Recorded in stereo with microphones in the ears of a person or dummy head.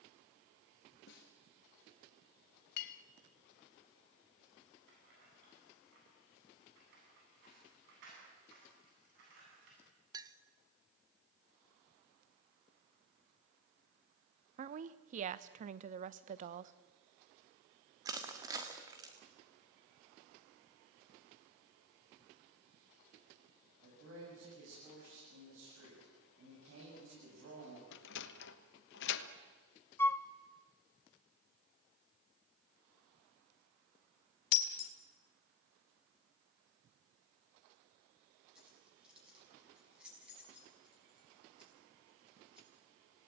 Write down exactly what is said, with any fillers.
Aren't we? He asked, turning to the rest of the dolls. The groom took his horse in the street, and he came to the drawing board.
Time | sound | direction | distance
1.1 | a snare drum | 60° left (ahead or behind) | 2.5 m
2.8 | a clink | 65° left (ahead or behind) | 1.0 m
4.9 | keys jangling | 65° right (ahead or behind) | 9.5 m
10.1 | a clink | 20° right (ahead or behind) | 0.7 m
14.6 | a woman speaking | 40° right (ahead or behind) | 0.9 m
18.1 | crushing | 20° right (ahead or behind) | 1.9 m
23.8 | a man speaking | 75° right (ahead or behind) | 9 m
27.9 | a sliding door | 75° left (ahead or behind) | 1.2 m
30.0 | a flute | 10° left (ahead or behind) | 0.5 m
34.5 | breaking glass | 65° left (ahead or behind) | 1.8 m
38.5 | keys jangling | 5° right (ahead or behind) | 7 m